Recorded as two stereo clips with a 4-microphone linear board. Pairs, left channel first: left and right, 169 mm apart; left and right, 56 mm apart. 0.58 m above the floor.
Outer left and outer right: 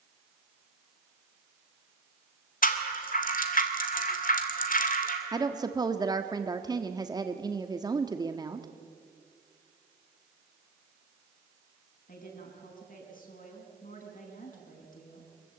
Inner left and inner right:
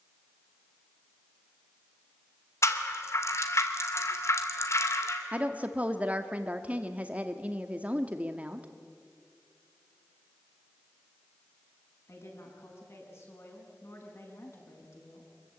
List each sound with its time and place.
2.6 s a rattle: 55° left (ahead or behind), 2.5 m
5.3 s a woman speaking: 25° right (ahead or behind), 1.0 m
12.1 s a woman speaking: 55° left (ahead or behind), 6 m